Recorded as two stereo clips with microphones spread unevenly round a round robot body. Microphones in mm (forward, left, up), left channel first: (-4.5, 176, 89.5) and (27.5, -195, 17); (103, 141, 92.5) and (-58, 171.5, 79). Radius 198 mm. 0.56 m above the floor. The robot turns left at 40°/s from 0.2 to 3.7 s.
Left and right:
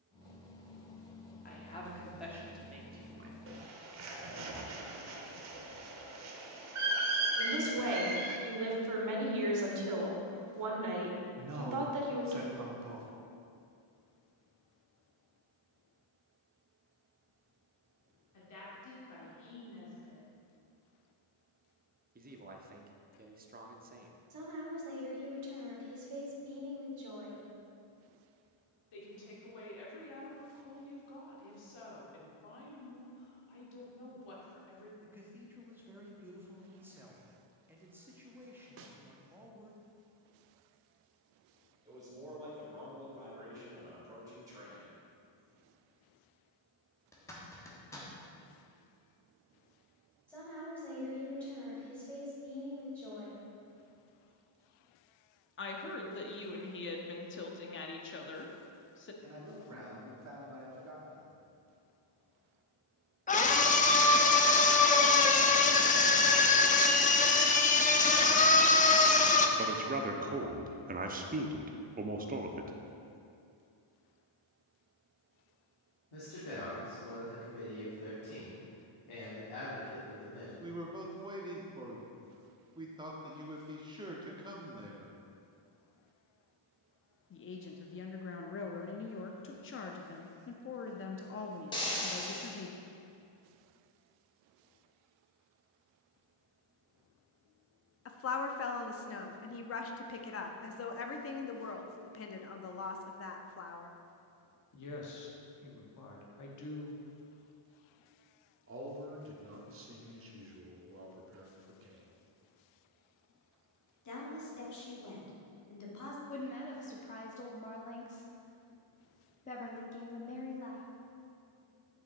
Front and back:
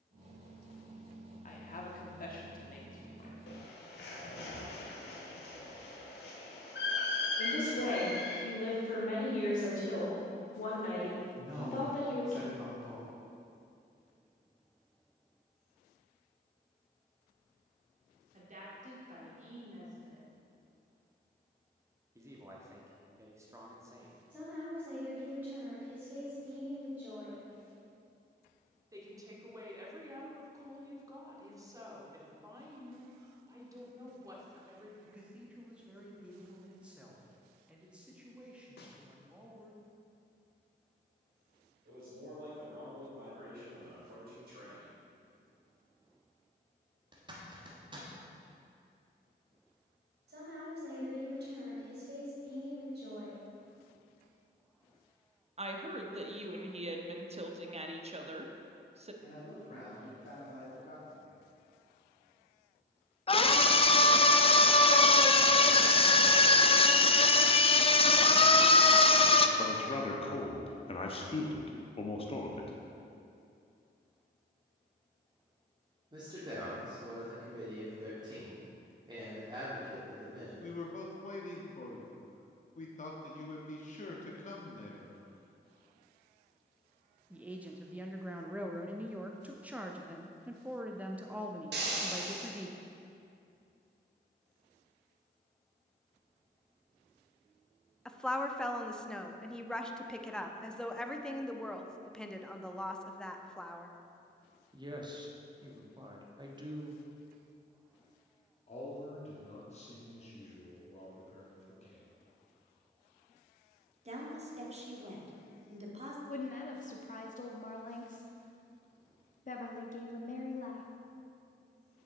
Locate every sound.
1.4 s a woman speaking: 25° left, 1.4 m; by 3.4 s 50° right, 1.4 m
3.5 s a bird: 30° right, 0.9 m; by 8.4 s 35° right, 0.9 m
7.4 s a woman speaking: 55° right, 1.5 m
11.4 s a man speaking: 105° right, 1.5 m
18.3 s a woman speaking: 140° left, 1.8 m
22.1 s a man speaking: 130° right, 0.8 m
24.3 s a woman speaking: 110° right, 1.8 m
28.9 s a woman speaking: 105° left, 2 m
35.0 s a man speaking: 130° right, 1.1 m
38.8 s a snare drum: 35° right, 0.7 m
41.9 s a man speaking: 160° right, 3 m
47.1 s a zipper: 170° right, 1.3 m
50.3 s a woman speaking: 175° right, 3 m
55.6 s a woman speaking: 155° left, 0.9 m
59.2 s a man speaking: 55° right, 2.5 m
63.3 s a scream: 20° left, 0.7 m
69.6 s a man speaking: 50° right, 0.7 m
76.1 s a man speaking: 115° left, 2.0 m
80.6 s a man speaking: 25° right, 0.9 m
87.3 s a woman speaking: 120° left, 0.6 m
91.7 s frying: 175° left, 1.1 m
98.0 s a woman speaking: 80° left, 0.7 m
104.7 s a woman speaking: 125° left, 1.3 m
108.7 s a man speaking: 55° right, 1.3 m
114.0 s a woman speaking: 140° left, 1.8 m
116.3 s a woman speaking: 20° left, 0.9 m